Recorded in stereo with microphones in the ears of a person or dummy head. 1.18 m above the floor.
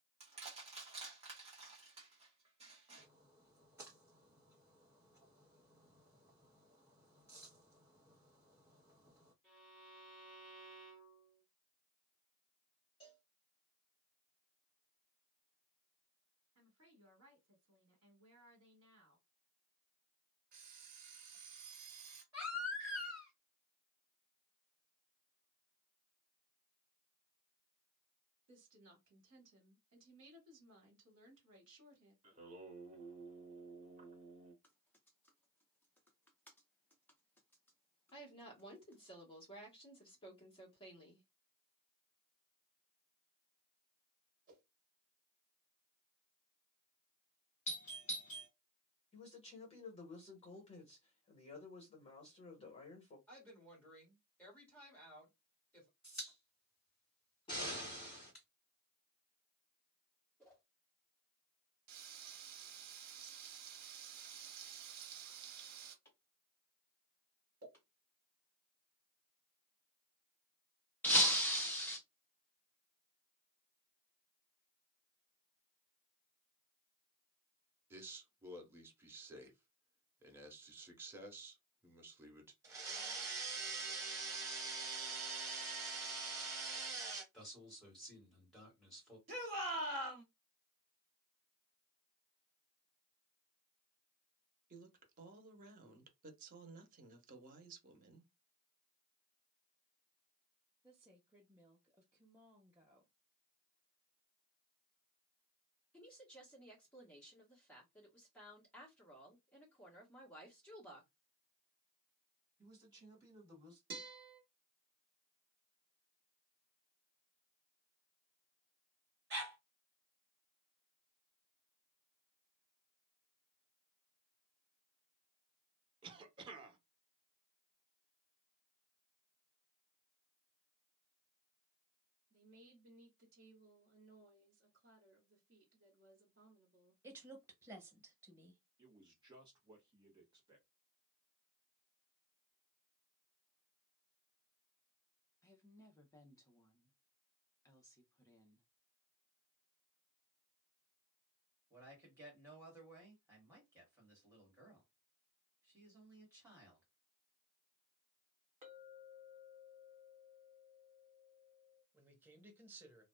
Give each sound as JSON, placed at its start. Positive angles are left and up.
{"t": 0.2, "sound": "crushing", "side_deg": -30, "distance_m": 0.7}
{"t": 3.0, "sound": "a splash", "side_deg": -15, "distance_m": 1.0}
{"t": 9.4, "sound": "a violin", "side_deg": 5, "distance_m": 1.4}
{"t": 13.0, "sound": "a cowbell", "side_deg": 25, "distance_m": 1.0}
{"t": 16.6, "sound": "a woman speaking", "side_deg": -80, "distance_m": 1.2}
{"t": 20.5, "sound": "an alarm clock", "side_deg": -50, "distance_m": 0.9}
{"t": 22.3, "sound": "a baby crying", "side_deg": -10, "distance_m": 1.6}
{"t": 28.5, "sound": "a woman speaking", "side_deg": -65, "distance_m": 1.2}
{"t": 32.2, "sound": "singing", "side_deg": -35, "distance_m": 0.8}
{"t": 34.6, "sound": "typing on a keyboard", "side_deg": 10, "distance_m": 0.6}
{"t": 38.1, "sound": "a woman speaking", "side_deg": 25, "distance_m": 1.0}
{"t": 44.5, "sound": "a whoosh", "side_deg": -50, "distance_m": 0.7}
{"t": 47.7, "sound": "a doorbell", "side_deg": 40, "distance_m": 1.6}
{"t": 49.1, "sound": "a man speaking", "side_deg": 35, "distance_m": 1.2}
{"t": 53.3, "sound": "a woman speaking", "side_deg": 5, "distance_m": 1.6}
{"t": 56.0, "sound": "a pop", "side_deg": -5, "distance_m": 1.7}
{"t": 57.5, "sound": "an explosion", "side_deg": 25, "distance_m": 1.0}
{"t": 60.4, "sound": "a whoosh", "side_deg": 10, "distance_m": 1.4}
{"t": 61.9, "sound": "frying", "side_deg": -50, "distance_m": 0.8}
{"t": 66.0, "sound": "chopping", "side_deg": 15, "distance_m": 1.5}
{"t": 67.6, "sound": "a pop", "side_deg": -65, "distance_m": 1.4}
{"t": 71.0, "sound": "breaking glass", "side_deg": 10, "distance_m": 0.6}
{"t": 77.9, "sound": "a man speaking", "side_deg": -10, "distance_m": 0.7}
{"t": 82.6, "sound": "a blender", "side_deg": -15, "distance_m": 0.8}
{"t": 87.3, "sound": "a man speaking", "side_deg": 0, "distance_m": 1.5}
{"t": 89.3, "sound": "a shout", "side_deg": -50, "distance_m": 1.2}
{"t": 94.7, "sound": "a woman speaking", "side_deg": -45, "distance_m": 0.7}
{"t": 100.8, "sound": "a woman speaking", "side_deg": -10, "distance_m": 0.5}
{"t": 105.9, "sound": "a woman speaking", "side_deg": 5, "distance_m": 1.2}
{"t": 112.6, "sound": "a man speaking", "side_deg": -25, "distance_m": 1.4}
{"t": 113.9, "sound": "a guitar", "side_deg": -50, "distance_m": 1.0}
{"t": 119.3, "sound": "a dog barking", "side_deg": -60, "distance_m": 1.4}
{"t": 126.0, "sound": "a cough", "side_deg": -25, "distance_m": 0.5}
{"t": 132.3, "sound": "a woman speaking", "side_deg": -55, "distance_m": 0.9}
{"t": 137.0, "sound": "a woman speaking", "side_deg": -15, "distance_m": 0.8}
{"t": 138.8, "sound": "a man speaking", "side_deg": -25, "distance_m": 0.8}
{"t": 145.4, "sound": "a woman speaking", "side_deg": 15, "distance_m": 0.6}
{"t": 151.7, "sound": "a man speaking", "side_deg": -10, "distance_m": 1.4}
{"t": 158.6, "sound": "a clink", "side_deg": -40, "distance_m": 1.0}
{"t": 161.9, "sound": "a man speaking", "side_deg": -10, "distance_m": 0.8}